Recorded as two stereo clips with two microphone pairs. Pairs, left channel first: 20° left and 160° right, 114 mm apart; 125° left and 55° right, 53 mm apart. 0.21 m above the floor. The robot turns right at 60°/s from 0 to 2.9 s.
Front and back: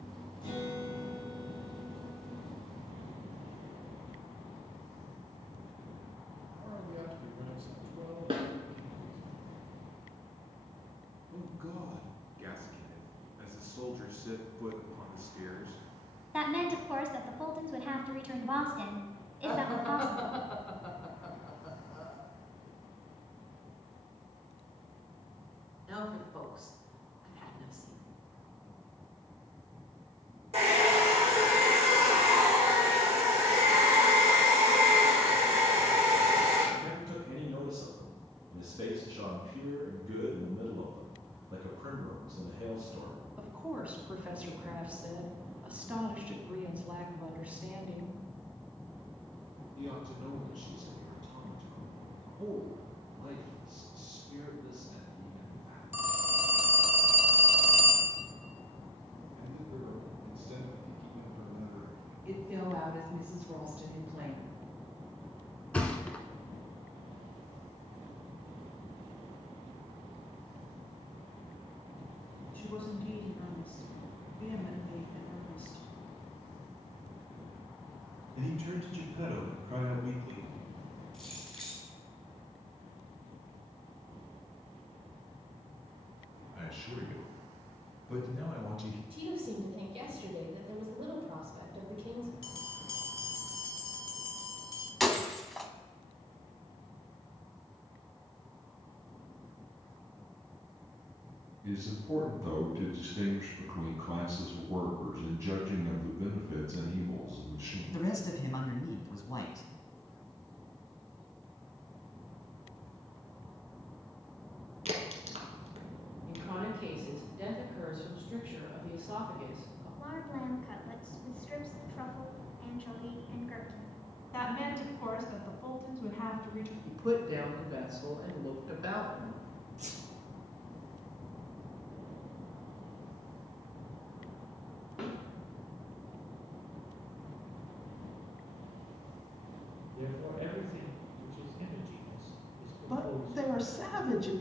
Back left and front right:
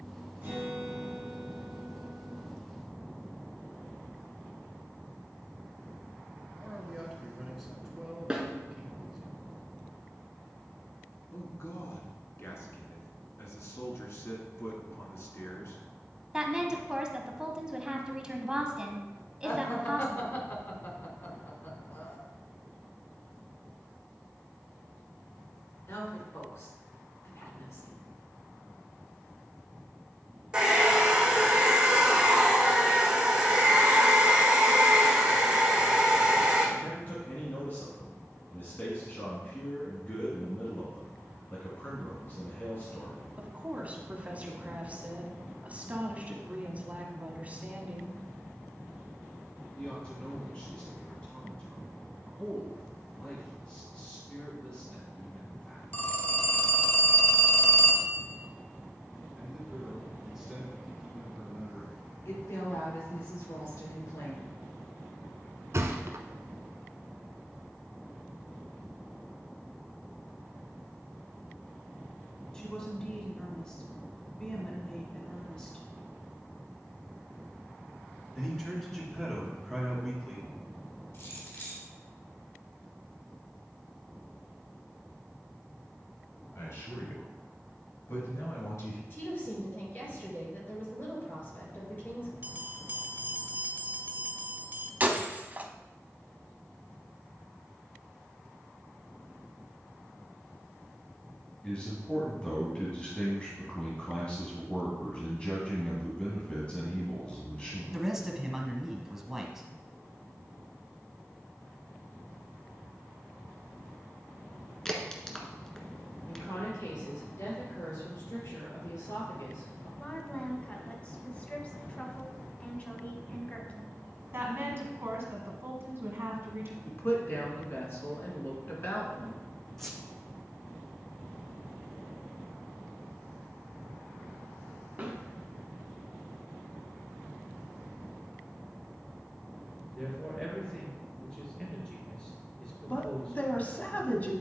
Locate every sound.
0.4 s a guitar: 10° right, 2.5 m; by 2.5 s 115° left, 2.5 m
6.5 s a man speaking: 140° right, 2.5 m
8.3 s a snare drum: 125° right, 1.6 m
11.3 s a man speaking: 135° left, 1.8 m
16.3 s a woman speaking: 100° right, 1.1 m
19.4 s laughter: 100° left, 1.6 m
25.9 s a woman speaking: 120° left, 2.5 m
30.5 s a hair dryer: 130° right, 3 m
36.8 s a man speaking: 160° left, 1.9 m
43.4 s a woman speaking: 90° right, 1.4 m
49.8 s a man speaking: 175° right, 1.8 m
55.9 s a phone ringing: 140° left, 0.9 m
59.4 s a man speaking: 140° right, 2.5 m
62.2 s a woman speaking: 125° left, 3.5 m
65.7 s a thud: 55° right, 0.9 m
72.5 s a woman speaking: 80° left, 1.2 m
78.3 s a man speaking: 150° right, 3 m
81.1 s keys jangling: 105° left, 2 m
86.5 s a man speaking: 115° left, 4 m
89.1 s a woman speaking: 170° left, 3.5 m
92.4 s a bell: 15° right, 0.8 m
95.0 s breaking glass: 70° right, 0.7 m
101.6 s a man speaking: 170° left, 1.7 m
107.9 s a man speaking: 20° left, 1.2 m
114.8 s a crack: 160° right, 1.2 m
116.3 s a woman speaking: 125° left, 4 m
120.0 s a woman speaking: 95° left, 1.4 m
124.3 s a woman speaking: 45° right, 1.6 m
126.8 s a woman speaking: 155° left, 2.5 m
129.8 s a squeak: 155° right, 1.4 m
135.0 s a snare drum: 75° right, 1.8 m
139.9 s a man speaking: 160° right, 3 m
142.8 s a woman speaking: 115° left, 1.1 m